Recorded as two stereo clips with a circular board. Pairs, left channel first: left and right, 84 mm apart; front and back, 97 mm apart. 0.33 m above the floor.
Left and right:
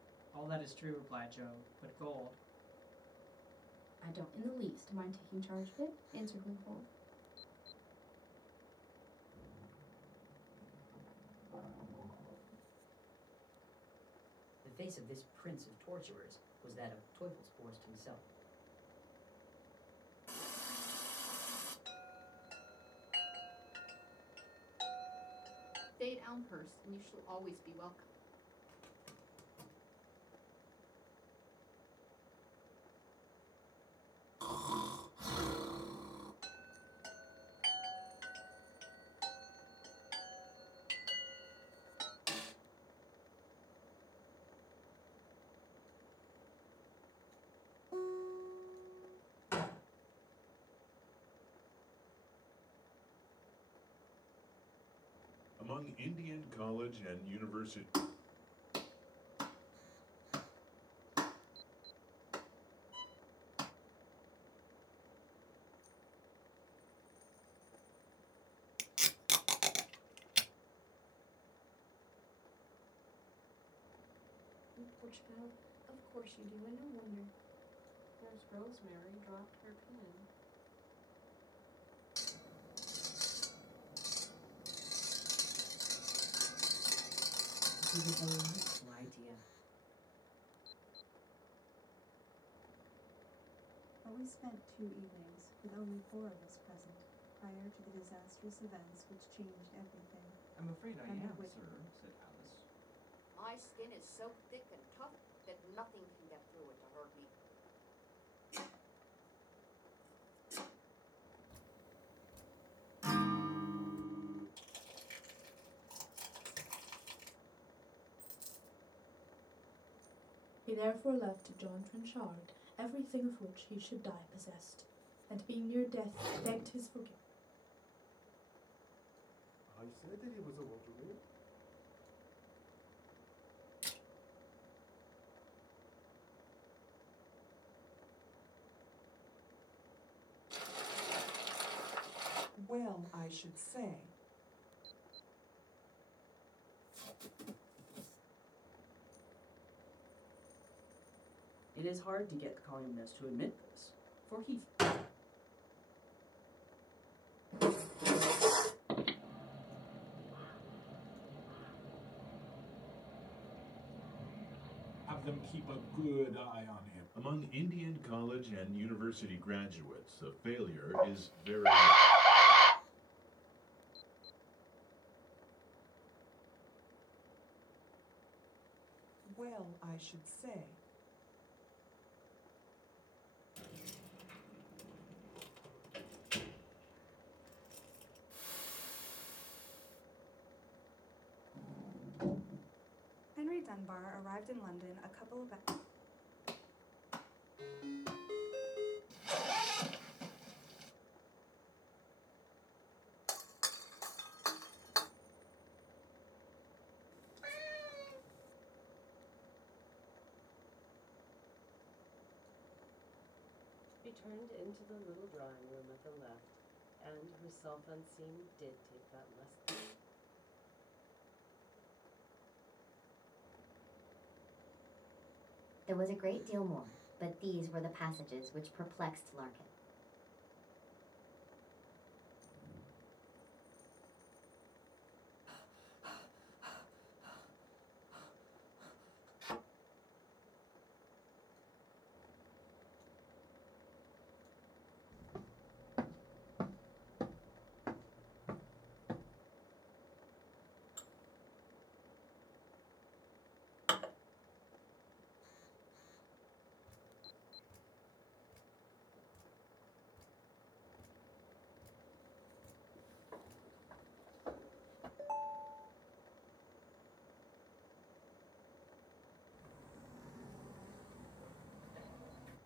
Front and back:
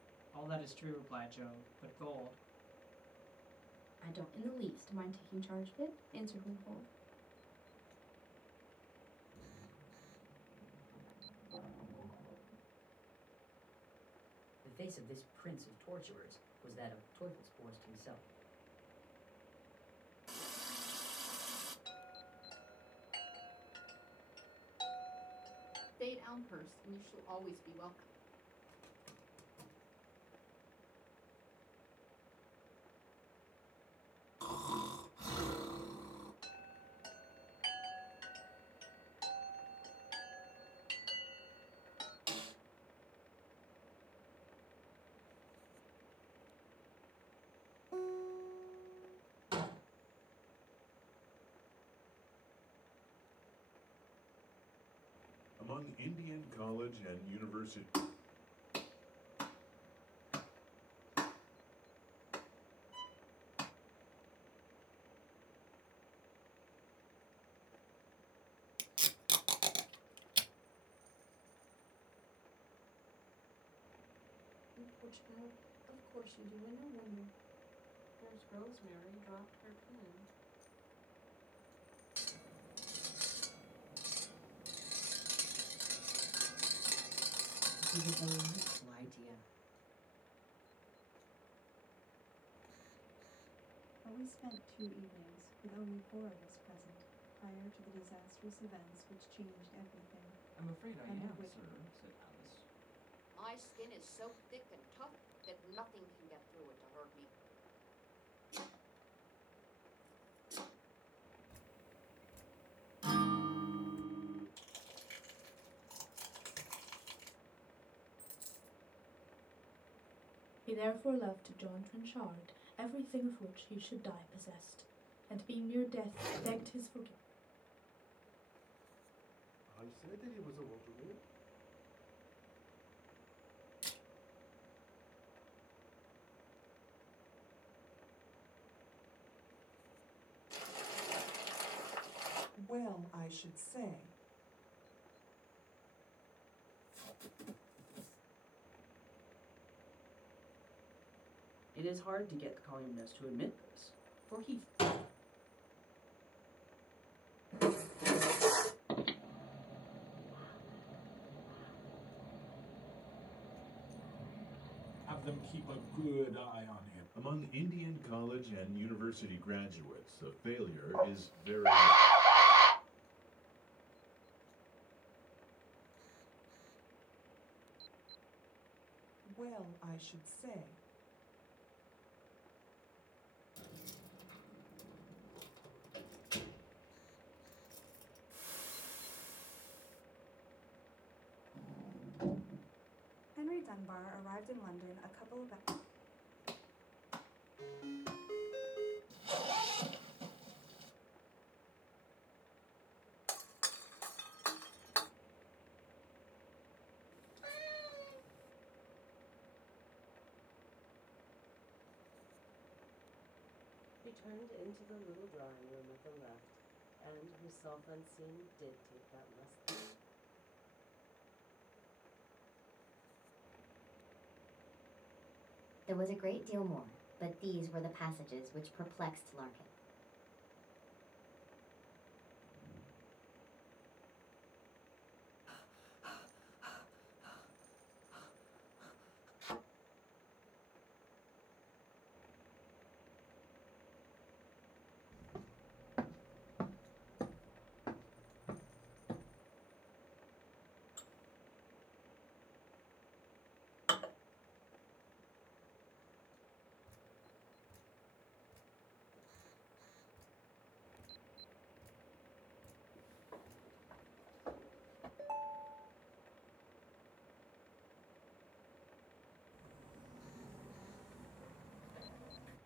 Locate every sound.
0.3 s a man speaking: 75° right, 2 m
4.0 s a woman speaking: 70° right, 1.9 m
9.3 s a splash: 50° right, 2 m
14.6 s a man speaking: 50° right, 1.4 m
20.3 s a running tap: 95° left, 0.8 m
21.9 s a chime: 35° right, 2.5 m
26.0 s a woman speaking: 5° left, 1.1 m
28.7 s a zipper: 40° left, 0.9 m
34.4 s snoring: 50° right, 1.5 m
36.4 s a chime: 40° right, 2.5 m
42.3 s a snare drum: straight behind, 1.1 m
47.9 s a guitar: 55° right, 1.9 m
49.5 s a gunshot: 150° left, 0.7 m
55.6 s a man speaking: 10° left, 1.2 m
57.9 s a clap: 70° right, 1.6 m
62.9 s a violin: 80° right, 1.7 m
68.8 s tape being pulled: 170° right, 0.5 m
74.8 s a woman speaking: 155° right, 1.3 m
78.2 s a woman speaking: 70° right, 1.8 m
82.2 s a clink: 115° left, 0.6 m
87.8 s a woman speaking: 70° right, 1.5 m
94.0 s a woman speaking: 60° right, 2 m
100.5 s a man speaking: 130° right, 1.4 m
103.3 s a woman speaking: 80° left, 0.9 m
108.5 s chopping: 140° right, 0.9 m
111.5 s dripping: 65° right, 2.0 m
113.0 s a guitar: 145° right, 0.8 m
114.6 s crushing: 55° right, 2.5 m
118.2 s a dropped coin: 15° right, 1.5 m
120.7 s a woman speaking: 70° right, 1.2 m
126.1 s a zipper: 90° right, 1.2 m
129.7 s a man speaking: 105° left, 1.5 m
133.8 s a camera shutter: 25° right, 2.5 m
140.5 s crumpling: 50° right, 2.5 m
142.6 s a woman speaking: 45° right, 1.3 m
146.7 s tape being pulled: 55° right, 1.9 m
151.8 s a woman speaking: 110° left, 1.5 m
154.8 s a gunshot: straight ahead, 0.6 m
157.5 s crushing: 70° right, 2.0 m
158.9 s breathing: 50° right, 1.4 m
165.1 s a man speaking: 55° right, 2.5 m
167.2 s a man speaking: 20° right, 1.8 m
170.9 s a scream: 175° left, 1.7 m
179.2 s a woman speaking: 45° right, 0.9 m
183.6 s keys jangling: 15° left, 0.8 m
188.3 s frying: 140° left, 0.8 m
191.5 s a sliding door: 50° right, 1.8 m
193.4 s a woman speaking: 5° right, 0.9 m
195.7 s a clap: 135° left, 1.3 m
197.6 s a ringtone: 60° right, 2 m
199.1 s a zipper: 170° right, 1.3 m
203.3 s breaking glass: 60° left, 0.6 m
207.1 s a cat meowing: 35° right, 1.3 m
214.0 s a woman speaking: 20° right, 1.7 m
219.7 s a snare drum: 140° left, 0.6 m
225.9 s a woman speaking: 40° right, 1.0 m
232.4 s a whoosh: 70° right, 2.5 m
235.5 s breathing: 75° right, 2 m
239.4 s a thud: 60° right, 2.5 m
245.1 s footsteps: 135° right, 0.9 m; by 249.4 s 25° right, 1.7 m
251.0 s dishes clattering: 40° right, 0.9 m
256.9 s dripping: 160° right, 1.6 m
262.9 s footsteps: 45° right, 1.2 m; by 265.1 s 65° right, 2.5 m
265.2 s a ringtone: 130° right, 0.7 m
269.5 s footsteps: 165° right, 1.1 m; by 272.6 s 65° right, 2 m